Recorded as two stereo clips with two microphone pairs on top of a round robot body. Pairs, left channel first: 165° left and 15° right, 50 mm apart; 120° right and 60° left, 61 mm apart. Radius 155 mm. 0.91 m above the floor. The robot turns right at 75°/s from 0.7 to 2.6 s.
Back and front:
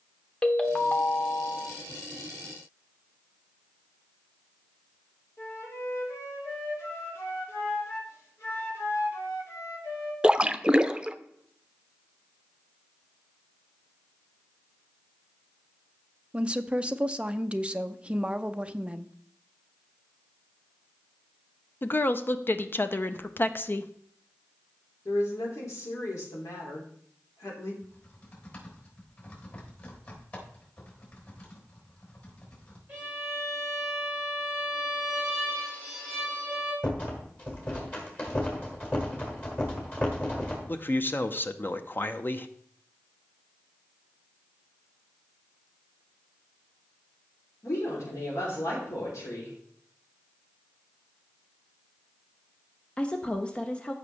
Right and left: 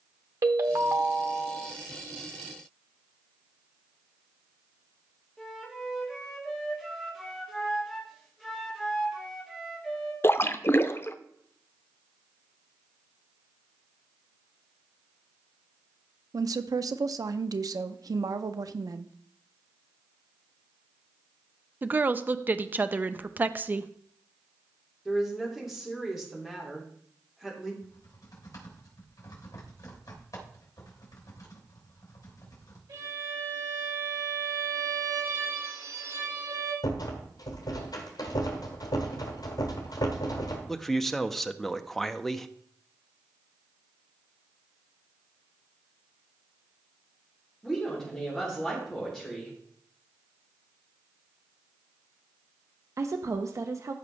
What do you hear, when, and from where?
0.4 s a ringtone: 90° left, 0.9 m; by 1.7 s 170° left, 0.9 m
5.4 s a flute: 155° left, 2 m
10.2 s a splash: 85° right, 0.6 m
16.3 s a woman speaking: 45° left, 0.7 m
21.8 s a woman speaking: 125° left, 0.7 m
25.1 s a woman speaking: 145° left, 2.5 m
27.8 s typing on a keyboard: 150° right, 3.5 m
32.9 s a violin: 55° left, 4.5 m
36.8 s a rattle: 140° right, 1.6 m
40.7 s a man speaking: 175° right, 0.8 m
47.6 s a woman speaking: 155° left, 3 m
53.0 s a woman speaking: 95° left, 0.8 m